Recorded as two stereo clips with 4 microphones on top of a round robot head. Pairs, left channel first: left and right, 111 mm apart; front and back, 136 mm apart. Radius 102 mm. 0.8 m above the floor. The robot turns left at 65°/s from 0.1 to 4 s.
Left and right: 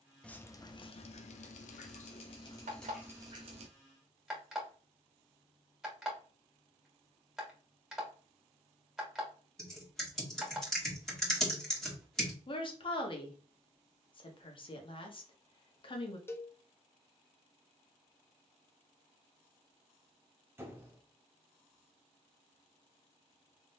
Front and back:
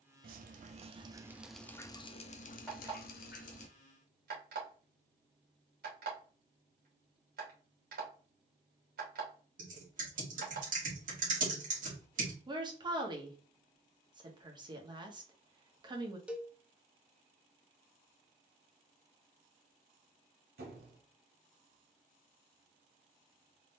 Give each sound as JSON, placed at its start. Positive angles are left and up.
{"t": 0.2, "sound": "dripping", "azimuth_deg": 170, "distance_m": 0.6}
{"t": 2.7, "sound": "an alarm clock", "azimuth_deg": -90, "distance_m": 2.0}
{"t": 9.6, "sound": "typing on a keyboard", "azimuth_deg": 175, "distance_m": 2.0}
{"t": 12.5, "sound": "a woman speaking", "azimuth_deg": 125, "distance_m": 1.4}
{"t": 16.3, "sound": "a cowbell", "azimuth_deg": 110, "distance_m": 0.6}
{"t": 20.6, "sound": "a squeak", "azimuth_deg": -160, "distance_m": 1.3}